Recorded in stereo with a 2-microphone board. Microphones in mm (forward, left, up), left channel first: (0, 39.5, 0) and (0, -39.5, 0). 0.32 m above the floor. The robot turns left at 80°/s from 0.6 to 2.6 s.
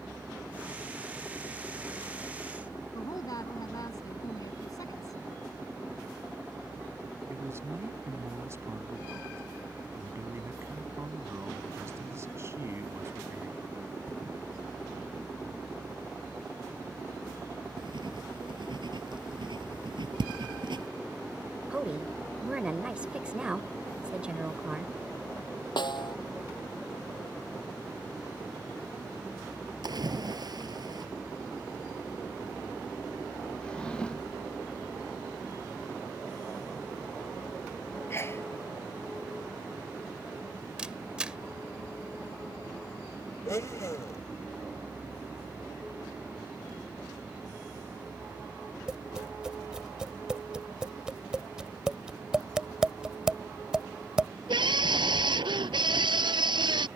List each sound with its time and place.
2.9 s a woman speaking: 50° left (ahead or behind)
7.3 s a man speaking: 35° right (ahead or behind)
14.1 s a thud: 15° left (ahead or behind)
17.8 s writing: 75° right (ahead or behind)
21.7 s a woman speaking: 15° right (ahead or behind)
25.8 s a snare drum: 70° left (ahead or behind)
29.8 s a splash: 60° right (ahead or behind)
33.6 s a drawer: 10° left (ahead or behind)
38.1 s a sneeze: 30° left (ahead or behind)
40.8 s a camera shutter: 10° right (ahead or behind)
43.5 s a blender: 40° left (ahead or behind)
48.9 s tapping: 10° right (ahead or behind)
54.5 s a scream: 80° right